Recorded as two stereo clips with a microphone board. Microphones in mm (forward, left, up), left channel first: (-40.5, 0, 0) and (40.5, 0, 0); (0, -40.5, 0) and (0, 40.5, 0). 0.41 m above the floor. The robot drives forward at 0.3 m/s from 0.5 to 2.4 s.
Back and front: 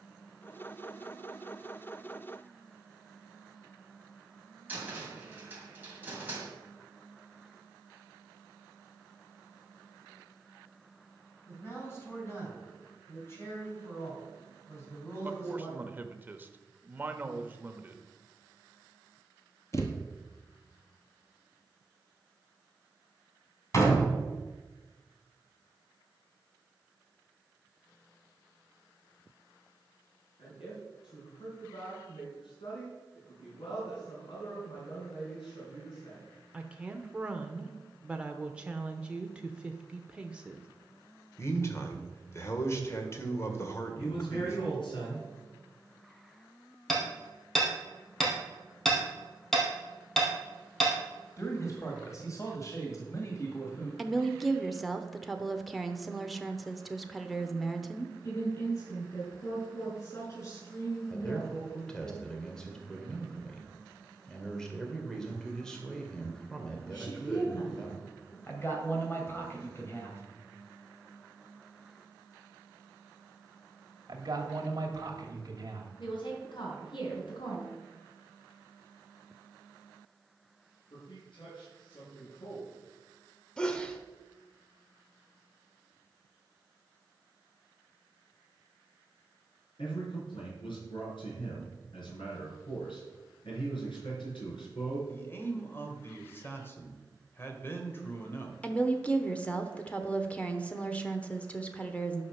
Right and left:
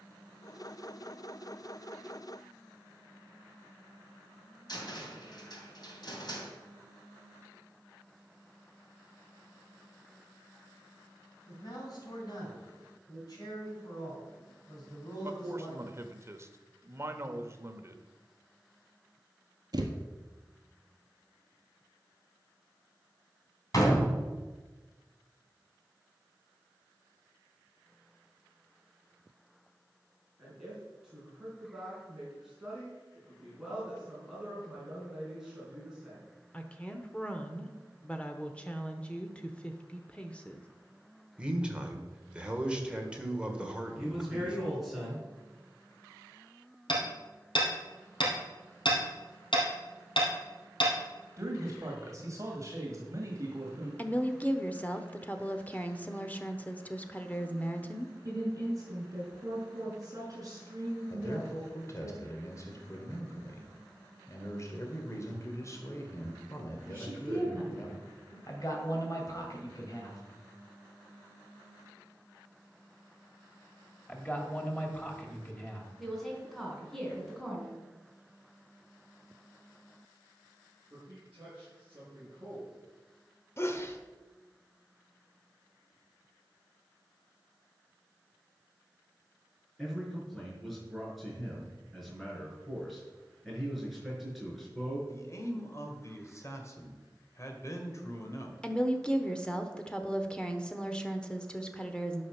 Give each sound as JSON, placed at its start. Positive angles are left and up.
{"t": 4.7, "sound": "a cupboard door", "azimuth_deg": -65, "distance_m": 2.5}
{"t": 11.5, "sound": "a man speaking", "azimuth_deg": -125, "distance_m": 4.5}
{"t": 15.2, "sound": "a man speaking", "azimuth_deg": 55, "distance_m": 0.9}
{"t": 19.7, "sound": "a thud", "azimuth_deg": 125, "distance_m": 1.5}
{"t": 23.7, "sound": "a door slam", "azimuth_deg": -130, "distance_m": 3.0}
{"t": 30.4, "sound": "a woman speaking", "azimuth_deg": 175, "distance_m": 3.5}
{"t": 36.5, "sound": "a woman speaking", "azimuth_deg": -50, "distance_m": 0.7}
{"t": 41.4, "sound": "a man speaking", "azimuth_deg": 160, "distance_m": 1.5}
{"t": 44.0, "sound": "a man speaking", "azimuth_deg": 175, "distance_m": 5.0}
{"t": 46.9, "sound": "hammering", "azimuth_deg": -95, "distance_m": 3.0}
{"t": 51.4, "sound": "a man speaking", "azimuth_deg": 135, "distance_m": 1.8}
{"t": 54.0, "sound": "a woman speaking", "azimuth_deg": -90, "distance_m": 0.8}
{"t": 58.2, "sound": "a woman speaking", "azimuth_deg": 135, "distance_m": 6.0}
{"t": 61.1, "sound": "a man speaking", "azimuth_deg": -105, "distance_m": 1.7}
{"t": 66.9, "sound": "a woman speaking", "azimuth_deg": 150, "distance_m": 5.5}
{"t": 68.5, "sound": "a man speaking", "azimuth_deg": -125, "distance_m": 2.5}
{"t": 74.1, "sound": "a man speaking", "azimuth_deg": -25, "distance_m": 2.0}
{"t": 76.0, "sound": "a woman speaking", "azimuth_deg": -175, "distance_m": 3.5}
{"t": 80.9, "sound": "a man speaking", "azimuth_deg": 160, "distance_m": 5.5}
{"t": 83.6, "sound": "a sneeze", "azimuth_deg": -110, "distance_m": 1.0}
{"t": 89.8, "sound": "a man speaking", "azimuth_deg": 180, "distance_m": 5.0}
{"t": 95.1, "sound": "a man speaking", "azimuth_deg": -125, "distance_m": 1.8}
{"t": 98.6, "sound": "a woman speaking", "azimuth_deg": -145, "distance_m": 1.0}